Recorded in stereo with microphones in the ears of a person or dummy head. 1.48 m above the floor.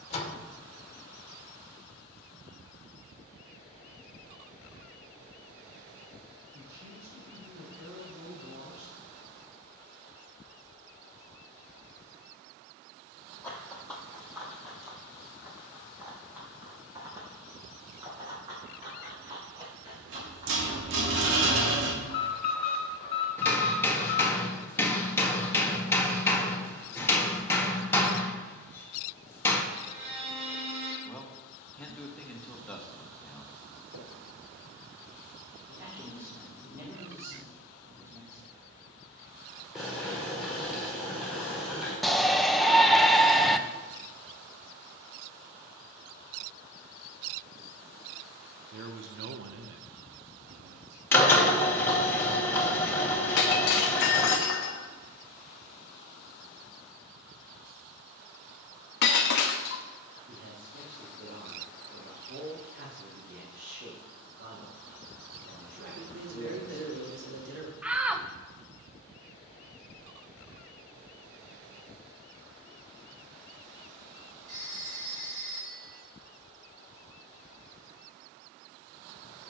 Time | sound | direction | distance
0.1 | a door slam | 35° left (ahead or behind) | 1.8 m
6.5 | a man speaking | 85° right | 3.5 m
13.4 | running footsteps | 10° left (ahead or behind) | 2.5 m
19.9 | a rattle | 75° right (ahead or behind) | 2 m
22.0 | an alarm | 35° left (ahead or behind) | 1.4 m
23.4 | hammering | 15° left (ahead or behind) | 1.6 m
29.7 | a violin | 40° right (ahead or behind) | 4 m
31.1 | a man speaking | 10° left (ahead or behind) | 1.9 m
33.9 | a finger snap | 50° right (ahead or behind) | 4.5 m
35.7 | a man speaking | 15° right (ahead or behind) | 3 m
39.8 | boiling | centre (ahead or behind) | 4.5 m
42.0 | a shout | centre (ahead or behind) | 1.0 m
48.7 | a man speaking | 65° right (ahead or behind) | 0.8 m
51.1 | a drill | 15° left (ahead or behind) | 2 m
53.4 | breaking glass | 50° left (ahead or behind) | 1.0 m
60.3 | a man speaking | 60° right (ahead or behind) | 3 m
65.8 | a man speaking | 65° right (ahead or behind) | 5 m
67.8 | a shout | 5° right (ahead or behind) | 0.8 m
74.5 | a phone ringing | 35° right (ahead or behind) | 2.5 m